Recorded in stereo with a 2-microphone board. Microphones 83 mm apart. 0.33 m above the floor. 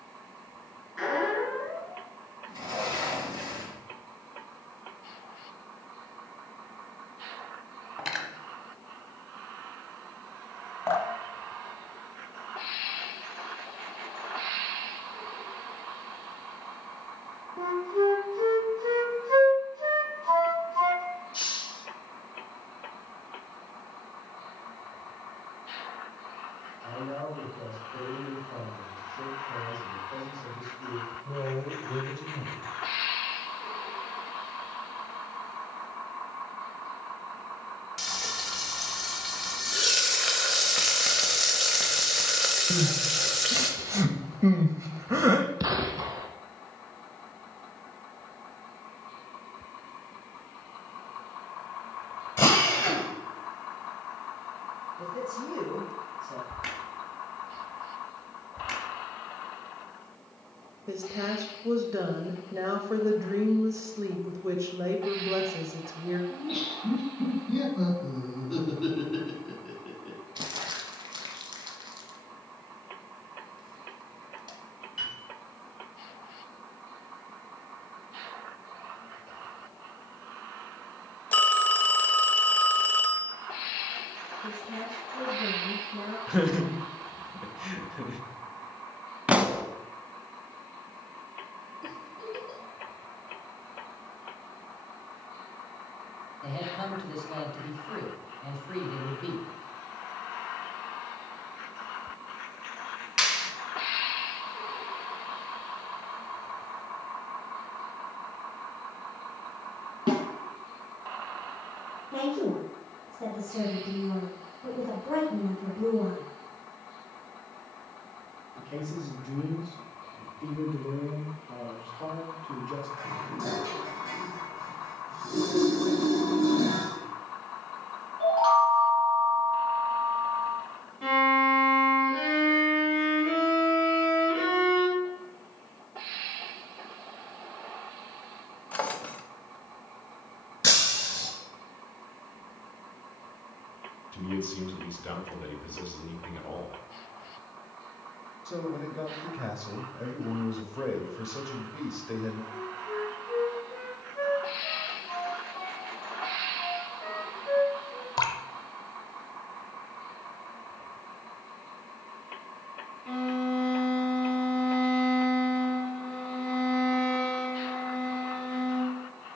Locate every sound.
1.0 s a squeak: 10° right (ahead or behind), 2.5 m
2.5 s a sliding door: 55° right (ahead or behind), 2.5 m
8.0 s cutlery clinking: 5° right (ahead or behind), 1.0 m
10.9 s dripping: 30° left (ahead or behind), 0.8 m
17.6 s a flute: 55° right (ahead or behind), 0.7 m
21.3 s a hiss: 75° left (ahead or behind), 0.5 m
26.8 s a man speaking: 55° right (ahead or behind), 3 m
31.2 s a man speaking: 35° left (ahead or behind), 1.1 m
38.0 s frying: centre (ahead or behind), 0.9 m
42.7 s crying: 35° right (ahead or behind), 0.8 m
45.6 s a gunshot: 45° right (ahead or behind), 0.8 m
52.4 s a drill: 30° left (ahead or behind), 1.5 m
55.0 s a man speaking: 60° right (ahead or behind), 2.5 m
56.5 s a crack: centre (ahead or behind), 1.8 m
60.9 s a woman speaking: 35° right (ahead or behind), 1.2 m
66.3 s laughter: centre (ahead or behind), 2.5 m
70.3 s crumpling: 65° right (ahead or behind), 1.0 m
75.0 s a piano: 5° right (ahead or behind), 3 m
81.3 s a phone ringing: 20° left (ahead or behind), 0.5 m
84.4 s a woman speaking: 60° right (ahead or behind), 1.7 m
86.3 s laughter: 10° right (ahead or behind), 1.0 m
89.3 s a pop: 15° right (ahead or behind), 0.7 m
91.8 s a giggle: 70° right (ahead or behind), 3 m
96.4 s a man speaking: 5° left (ahead or behind), 2 m
103.2 s a clap: 10° right (ahead or behind), 1.0 m
110.1 s a snare drum: 65° right (ahead or behind), 2.5 m
112.1 s a woman speaking: 20° right (ahead or behind), 3 m
118.5 s a man speaking: 10° right (ahead or behind), 4 m
123.0 s dishes clattering: 40° right (ahead or behind), 2 m
128.2 s a chime: 80° right, 1.7 m
131.0 s a violin: centre (ahead or behind), 4 m
138.7 s a drawer: 20° left (ahead or behind), 0.6 m
140.6 s breaking glass: 30° left (ahead or behind), 2.5 m
144.1 s a man speaking: 20° left (ahead or behind), 1.4 m
148.4 s a man speaking: centre (ahead or behind), 1.6 m
152.5 s a flute: 25° left (ahead or behind), 1.4 m
158.2 s dripping: 50° left (ahead or behind), 0.7 m
163.1 s a violin: 10° left (ahead or behind), 0.8 m